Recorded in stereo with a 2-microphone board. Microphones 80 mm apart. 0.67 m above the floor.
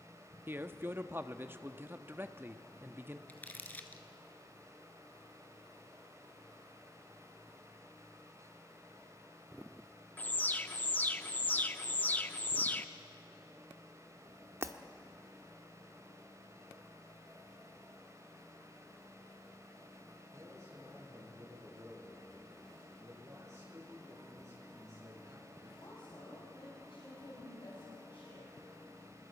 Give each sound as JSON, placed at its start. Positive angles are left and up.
{"t": 0.5, "sound": "a man speaking", "side_deg": -30, "distance_m": 0.8}
{"t": 3.3, "sound": "crumpling", "side_deg": 20, "distance_m": 1.4}
{"t": 10.2, "sound": "an alarm", "side_deg": 20, "distance_m": 0.7}
{"t": 14.6, "sound": "breaking glass", "side_deg": -35, "distance_m": 0.8}
{"t": 20.3, "sound": "a man speaking", "side_deg": -40, "distance_m": 9.0}
{"t": 25.8, "sound": "a woman speaking", "side_deg": 70, "distance_m": 4.5}